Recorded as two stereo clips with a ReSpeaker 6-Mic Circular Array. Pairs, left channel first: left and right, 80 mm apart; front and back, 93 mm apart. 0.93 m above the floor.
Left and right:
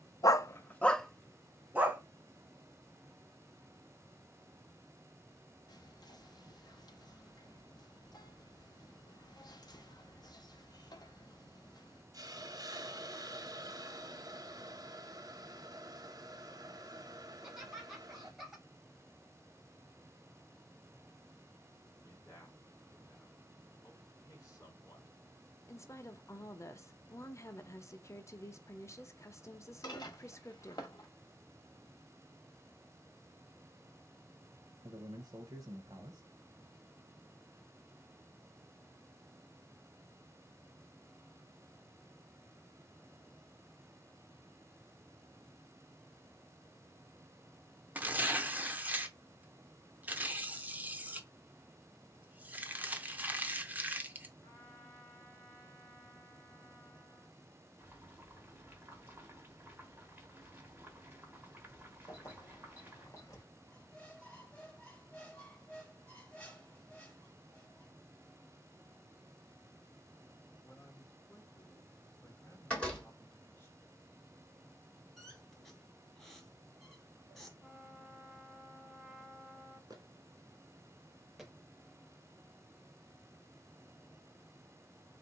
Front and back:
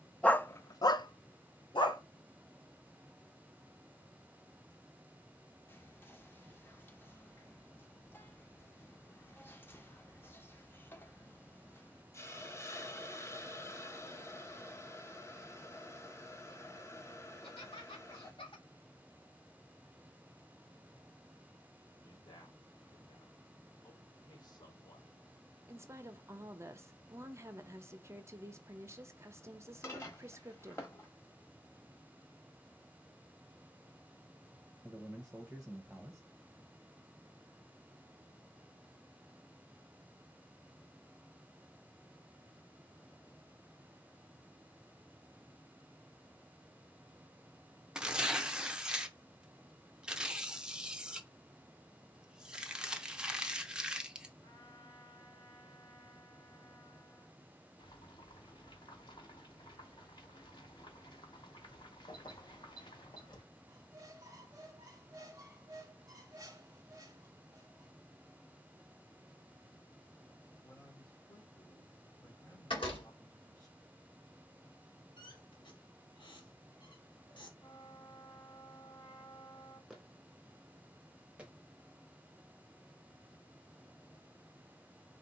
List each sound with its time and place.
0.2 s a dog barking: 75° left, 0.5 m; by 2.0 s 25° right, 1.0 m
5.7 s whispering: 65° left, 1.0 m
12.1 s a hiss: 55° right, 0.7 m
17.3 s laughter: 5° right, 1.8 m
21.9 s a man speaking: 40° left, 2.5 m
25.7 s a woman speaking: 130° left, 0.7 m
29.8 s dishes clattering: 55° left, 1.4 m
34.8 s a man speaking: 95° right, 0.9 m
48.0 s tearing paper: 115° right, 0.5 m
54.4 s a trumpet: 30° left, 2 m
57.8 s boiling: 25° right, 1.2 m
62.1 s keys jangling: 40° left, 2 m
63.7 s a squeak: 150° left, 0.9 m
70.6 s a man speaking: 35° left, 1.8 m
72.7 s a door slam: 15° left, 2.5 m
75.2 s a squeak: straight ahead, 1.5 m
77.6 s a trumpet: 5° left, 2.5 m
79.9 s footsteps: 90° right, 1.4 m; by 81.5 s 160° left, 0.9 m